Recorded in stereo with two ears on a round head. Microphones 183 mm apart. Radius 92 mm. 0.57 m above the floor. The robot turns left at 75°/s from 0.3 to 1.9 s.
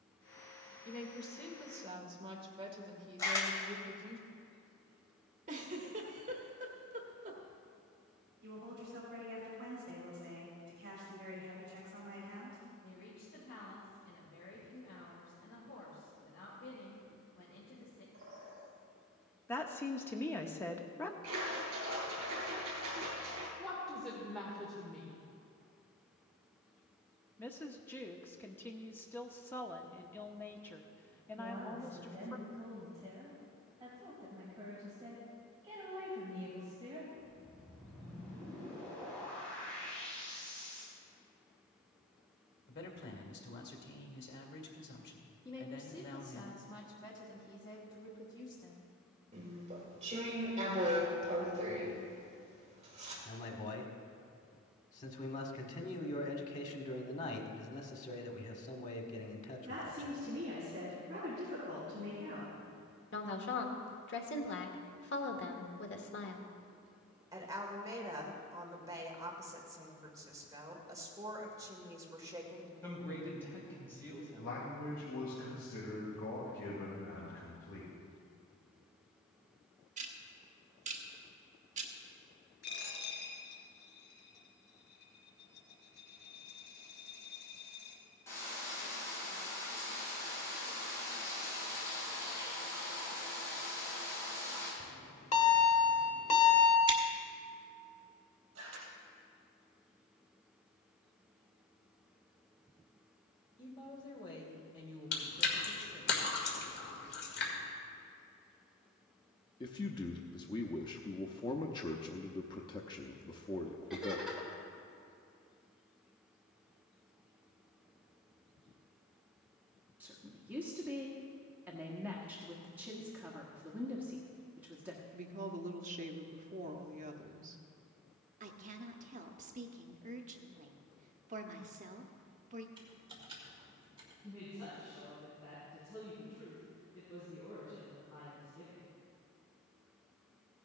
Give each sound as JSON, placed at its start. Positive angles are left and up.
{"t": 0.8, "sound": "a woman speaking", "azimuth_deg": 50, "distance_m": 1.6}
{"t": 3.2, "sound": "a camera shutter", "side_deg": 15, "distance_m": 1.9}
{"t": 5.5, "sound": "a giggle", "side_deg": -40, "distance_m": 1.3}
{"t": 8.4, "sound": "a woman speaking", "side_deg": -55, "distance_m": 3.0}
{"t": 12.8, "sound": "a woman speaking", "side_deg": 60, "distance_m": 2.5}
{"t": 18.1, "sound": "a bird", "side_deg": -55, "distance_m": 5.0}
{"t": 19.5, "sound": "a woman speaking", "side_deg": 10, "distance_m": 0.7}
{"t": 21.2, "sound": "a splash", "side_deg": -75, "distance_m": 4.0}
{"t": 23.6, "sound": "a woman speaking", "side_deg": 0, "distance_m": 1.8}
{"t": 27.4, "sound": "a woman speaking", "side_deg": 10, "distance_m": 0.8}
{"t": 31.4, "sound": "a woman speaking", "side_deg": -20, "distance_m": 2.5}
{"t": 37.1, "sound": "a whoosh", "side_deg": 5, "distance_m": 3.0}
{"t": 42.7, "sound": "a man speaking", "side_deg": 60, "distance_m": 2.0}
{"t": 45.5, "sound": "a woman speaking", "side_deg": 20, "distance_m": 1.3}
{"t": 49.3, "sound": "chewing", "side_deg": -30, "distance_m": 2.0}
{"t": 53.2, "sound": "a man speaking", "side_deg": 35, "distance_m": 1.5}
{"t": 59.7, "sound": "a woman speaking", "side_deg": -35, "distance_m": 4.0}
{"t": 63.1, "sound": "a woman speaking", "side_deg": 60, "distance_m": 1.5}
{"t": 67.3, "sound": "a woman speaking", "side_deg": -15, "distance_m": 1.8}
{"t": 72.8, "sound": "a man speaking", "side_deg": 10, "distance_m": 3.5}
{"t": 74.4, "sound": "a man speaking", "side_deg": 60, "distance_m": 2.5}
{"t": 80.0, "sound": "ticking", "side_deg": -35, "distance_m": 1.0}
{"t": 82.6, "sound": "a dropped coin", "side_deg": 65, "distance_m": 3.0}
{"t": 88.3, "sound": "frying", "side_deg": 15, "distance_m": 4.0}
{"t": 94.8, "sound": "a bell", "side_deg": 35, "distance_m": 1.1}
{"t": 96.9, "sound": "scissors", "side_deg": -25, "distance_m": 0.9}
{"t": 98.5, "sound": "a camera shutter", "side_deg": -70, "distance_m": 3.5}
{"t": 103.6, "sound": "a woman speaking", "side_deg": 25, "distance_m": 2.5}
{"t": 105.1, "sound": "chewing", "side_deg": 50, "distance_m": 1.9}
{"t": 109.6, "sound": "a man speaking", "side_deg": 20, "distance_m": 0.6}
{"t": 113.9, "sound": "laughter", "side_deg": -5, "distance_m": 2.5}
{"t": 120.0, "sound": "a woman speaking", "side_deg": -10, "distance_m": 1.2}
{"t": 125.1, "sound": "a woman speaking", "side_deg": -40, "distance_m": 0.8}
{"t": 128.4, "sound": "a woman speaking", "side_deg": -40, "distance_m": 0.9}
{"t": 132.8, "sound": "typing on a keyboard", "side_deg": -25, "distance_m": 1.6}
{"t": 134.2, "sound": "a woman speaking", "side_deg": 15, "distance_m": 5.0}